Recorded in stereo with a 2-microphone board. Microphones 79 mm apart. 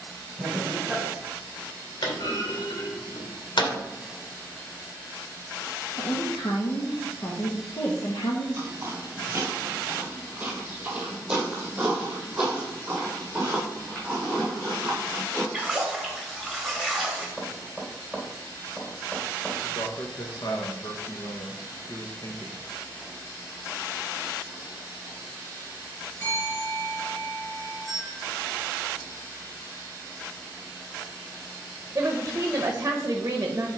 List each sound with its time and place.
0.4 s laughter: centre (ahead or behind), 3 m
2.0 s a clunk: 70° left (ahead or behind), 1.7 m
6.0 s a woman speaking: 75° left (ahead or behind), 1.2 m
8.6 s footsteps: 35° right (ahead or behind), 1.3 m; by 15.4 s centre (ahead or behind), 3.5 m
15.5 s a splash: centre (ahead or behind), 1.2 m
17.4 s tapping: 5° left (ahead or behind), 2 m
19.6 s a man speaking: 55° left (ahead or behind), 0.9 m
26.2 s a bell: 30° left (ahead or behind), 3.5 m
27.9 s a bell: 5° right (ahead or behind), 2 m
31.9 s a woman speaking: 30° right (ahead or behind), 0.8 m